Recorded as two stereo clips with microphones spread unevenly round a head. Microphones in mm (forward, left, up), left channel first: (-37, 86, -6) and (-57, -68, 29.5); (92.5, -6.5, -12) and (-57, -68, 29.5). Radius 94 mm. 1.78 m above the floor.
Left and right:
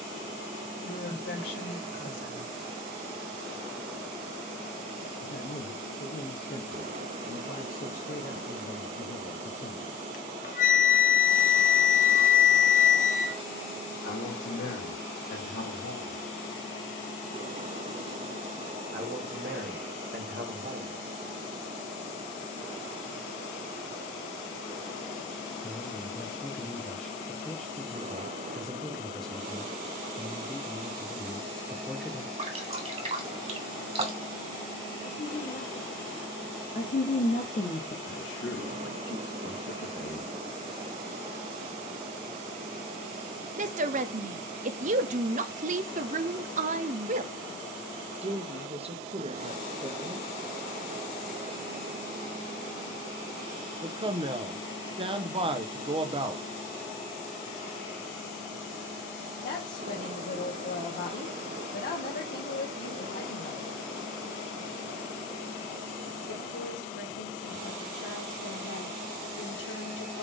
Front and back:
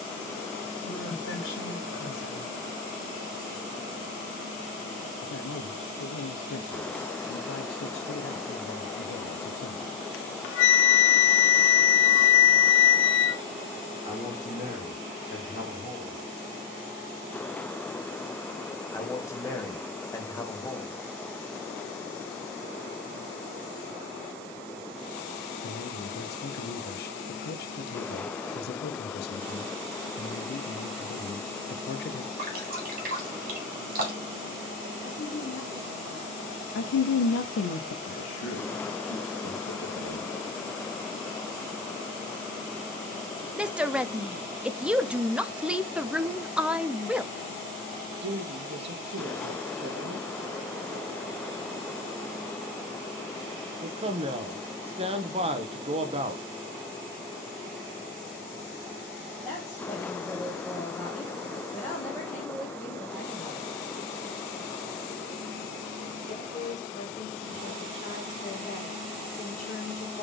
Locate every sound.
0.8 s a woman speaking: 45° left, 3 m
5.2 s a man speaking: 30° left, 1.1 m
10.1 s a flute: 30° left, 0.6 m
14.0 s a man speaking: 80° left, 3 m
18.9 s a man speaking: 55° right, 2.5 m
25.6 s a man speaking: 10° right, 1.2 m
32.4 s dripping: 140° right, 2.5 m
35.0 s a woman speaking: 45° left, 3 m
36.8 s a woman speaking: 25° left, 0.6 m
38.0 s a man speaking: 40° left, 2.0 m
43.6 s a woman speaking: 85° right, 0.6 m
48.2 s a woman speaking: 150° right, 1.1 m
53.8 s a man speaking: 130° right, 1.0 m
59.4 s a woman speaking: 105° left, 1.2 m
66.3 s a woman speaking: 80° left, 3 m